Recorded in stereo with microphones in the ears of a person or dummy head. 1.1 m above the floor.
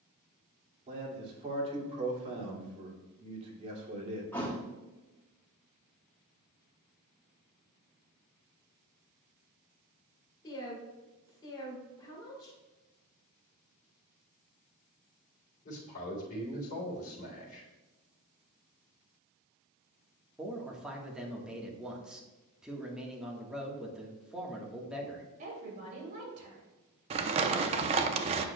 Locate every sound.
0.9 s a man speaking: 35° right (ahead or behind), 2.5 m
4.3 s a thud: 10° left (ahead or behind), 1.0 m
10.4 s a woman speaking: 25° left (ahead or behind), 3 m
15.7 s a man speaking: 45° left (ahead or behind), 3 m
20.4 s a man speaking: 5° right (ahead or behind), 1.4 m
25.4 s a woman speaking: 45° right (ahead or behind), 2.5 m
27.1 s crumpling: 35° right (ahead or behind), 0.6 m